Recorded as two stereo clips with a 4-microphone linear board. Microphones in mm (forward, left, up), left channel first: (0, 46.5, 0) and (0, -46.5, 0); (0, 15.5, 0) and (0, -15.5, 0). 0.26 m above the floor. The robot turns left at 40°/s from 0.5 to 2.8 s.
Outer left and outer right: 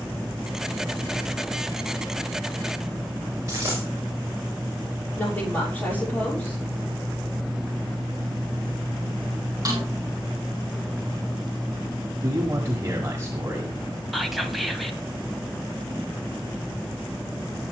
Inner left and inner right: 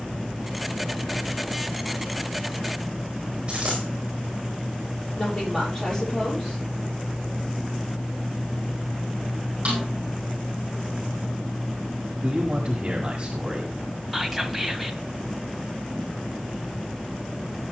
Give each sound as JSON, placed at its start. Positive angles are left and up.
{"t": 3.5, "sound": "a dropped coin", "side_deg": -30, "distance_m": 7.0}
{"t": 5.2, "sound": "a woman speaking", "side_deg": 20, "distance_m": 7.5}
{"t": 9.7, "sound": "a snare drum", "side_deg": -40, "distance_m": 6.0}
{"t": 12.2, "sound": "a man speaking", "side_deg": -30, "distance_m": 2.0}
{"t": 14.1, "sound": "whispering", "side_deg": 0, "distance_m": 1.5}